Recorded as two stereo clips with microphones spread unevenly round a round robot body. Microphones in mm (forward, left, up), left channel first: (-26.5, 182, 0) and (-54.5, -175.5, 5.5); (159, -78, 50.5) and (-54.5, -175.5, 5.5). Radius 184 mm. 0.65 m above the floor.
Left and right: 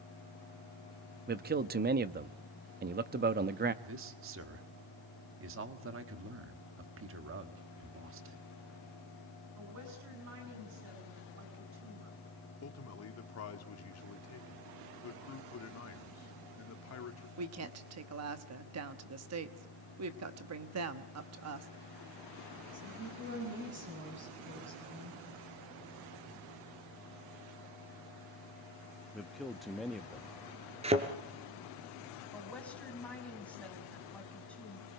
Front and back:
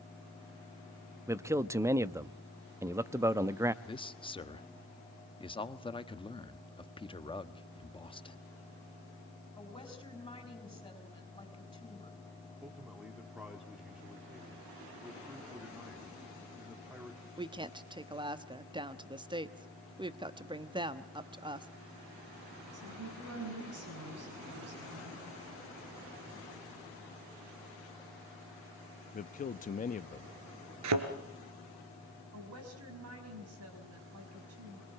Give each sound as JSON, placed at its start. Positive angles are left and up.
{"t": 1.3, "sound": "a man speaking", "azimuth_deg": -120, "distance_m": 0.6}
{"t": 3.8, "sound": "a man speaking", "azimuth_deg": -50, "distance_m": 1.4}
{"t": 9.6, "sound": "a woman speaking", "azimuth_deg": -45, "distance_m": 6.5}
{"t": 12.6, "sound": "a man speaking", "azimuth_deg": 125, "distance_m": 2.0}
{"t": 17.4, "sound": "a woman speaking", "azimuth_deg": -110, "distance_m": 1.2}
{"t": 22.7, "sound": "a woman speaking", "azimuth_deg": -155, "distance_m": 8.0}
{"t": 29.1, "sound": "a man speaking", "azimuth_deg": 0, "distance_m": 0.5}
{"t": 30.8, "sound": "a thud", "azimuth_deg": -170, "distance_m": 2.0}
{"t": 32.3, "sound": "a woman speaking", "azimuth_deg": 170, "distance_m": 4.5}